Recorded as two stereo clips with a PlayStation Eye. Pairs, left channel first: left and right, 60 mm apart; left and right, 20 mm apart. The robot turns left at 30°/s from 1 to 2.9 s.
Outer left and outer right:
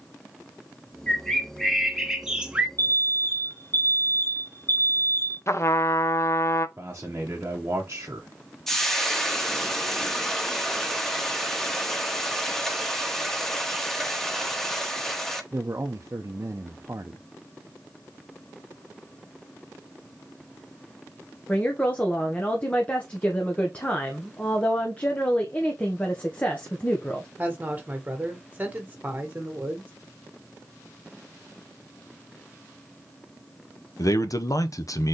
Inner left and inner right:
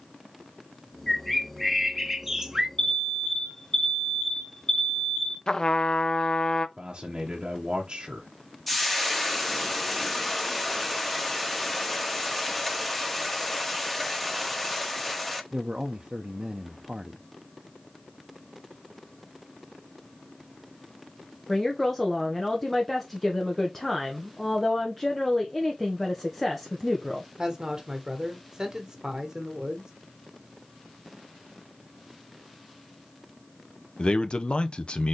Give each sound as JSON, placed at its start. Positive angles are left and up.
{"t": 1.1, "sound": "a bird", "azimuth_deg": 20, "distance_m": 0.9}
{"t": 2.8, "sound": "an alarm", "side_deg": 40, "distance_m": 1.7}
{"t": 5.5, "sound": "a trumpet", "side_deg": 50, "distance_m": 0.6}
{"t": 6.8, "sound": "a man speaking", "side_deg": -35, "distance_m": 1.1}
{"t": 8.7, "sound": "frying", "side_deg": 5, "distance_m": 1.2}
{"t": 15.5, "sound": "a man speaking", "side_deg": -50, "distance_m": 0.6}
{"t": 21.5, "sound": "a woman speaking", "side_deg": 20, "distance_m": 1.1}
{"t": 27.4, "sound": "a woman speaking", "side_deg": -30, "distance_m": 1.6}
{"t": 34.0, "sound": "a man speaking", "side_deg": 70, "distance_m": 0.8}